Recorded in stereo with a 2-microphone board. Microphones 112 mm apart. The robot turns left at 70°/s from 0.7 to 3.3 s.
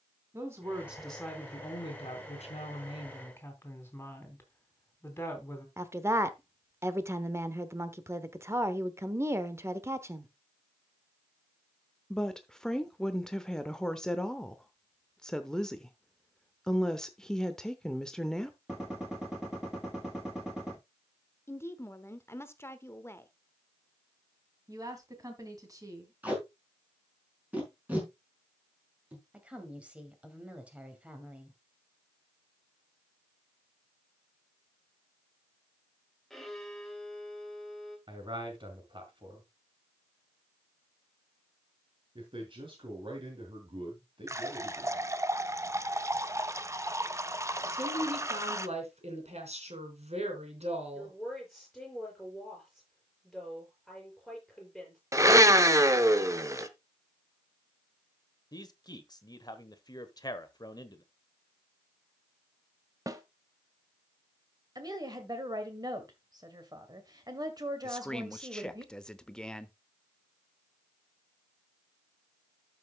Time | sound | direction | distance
0.3 | a woman speaking | 155° right | 3 m
5.8 | a woman speaking | 25° right (ahead or behind) | 0.9 m
12.1 | a woman speaking | 5° left (ahead or behind) | 0.8 m
18.7 | a gunshot | 5° right (ahead or behind) | 7 m
21.5 | a woman speaking | 25° left (ahead or behind) | 0.9 m
24.7 | a woman speaking | 30° right (ahead or behind) | 3 m
26.2 | tape being pulled | 15° right (ahead or behind) | 5.5 m
29.3 | a woman speaking | 10° right (ahead or behind) | 2.5 m
36.3 | a violin | 5° left (ahead or behind) | 2 m
38.1 | a man speaking | 45° right (ahead or behind) | 4.5 m
42.1 | a man speaking | 50° right (ahead or behind) | 2.5 m
44.3 | a running tap | 25° right (ahead or behind) | 0.6 m
47.7 | a woman speaking | 75° right (ahead or behind) | 3.5 m
51.0 | a woman speaking | centre (ahead or behind) | 7.5 m
55.1 | a blender | 25° right (ahead or behind) | 0.8 m
58.5 | a man speaking | 35° left (ahead or behind) | 1.2 m
63.1 | a snare drum | 30° right (ahead or behind) | 1.1 m
64.8 | a woman speaking | 35° right (ahead or behind) | 2 m
67.8 | a man speaking | 10° left (ahead or behind) | 0.8 m